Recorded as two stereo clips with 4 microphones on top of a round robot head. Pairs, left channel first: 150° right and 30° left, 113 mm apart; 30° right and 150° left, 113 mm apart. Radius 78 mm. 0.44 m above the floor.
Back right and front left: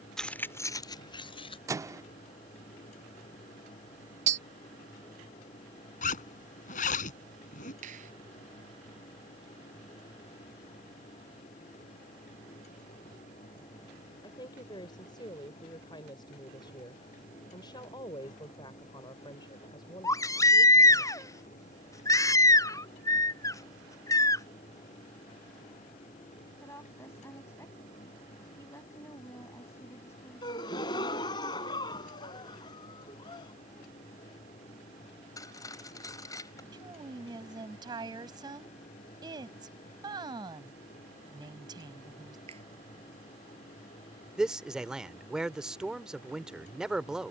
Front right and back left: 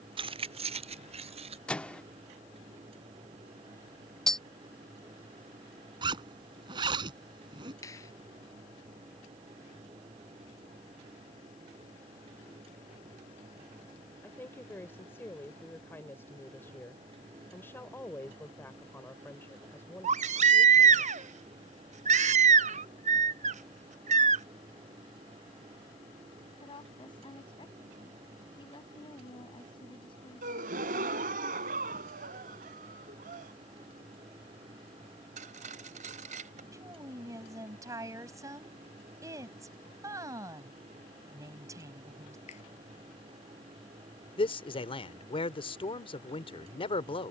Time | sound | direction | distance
0.2 | keys jangling | 130° left | ?
1.7 | a microwave | 40° left | ?
4.3 | tapping | 55° left | ?
6.0 | a zipper | 160° right | ?
7.8 | a finger snap | 30° left | ?
14.2 | a woman speaking | 100° right | ?
20.0 | a baby crying | 150° left | ?
26.6 | a woman speaking | 80° right | ?
30.4 | a gasp | 160° left | ?
35.4 | cutlery clinking | 155° left | ?
36.7 | a woman speaking | 85° left | ?
42.5 | a finger snap | 5° right | ?
44.4 | a man speaking | 50° right | ?